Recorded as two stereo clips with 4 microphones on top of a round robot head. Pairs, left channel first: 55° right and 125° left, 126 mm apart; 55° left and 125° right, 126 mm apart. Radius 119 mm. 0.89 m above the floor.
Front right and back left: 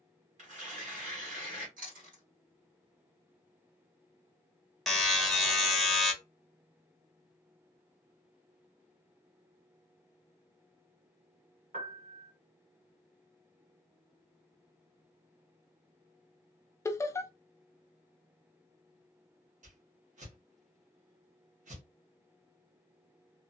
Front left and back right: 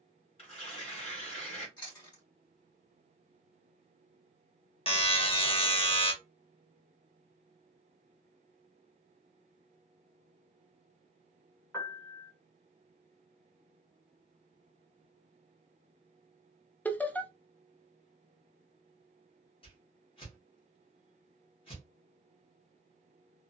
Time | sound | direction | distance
0.4 | tearing paper | 95° left | 1.8 m
1.8 | chewing | 115° left | 1.9 m
4.9 | a buzzer | 35° left | 1.2 m
11.7 | a piano | 120° left | 1.1 m
16.9 | laughter | 10° right | 0.7 m
19.6 | a whoosh | 100° left | 1.3 m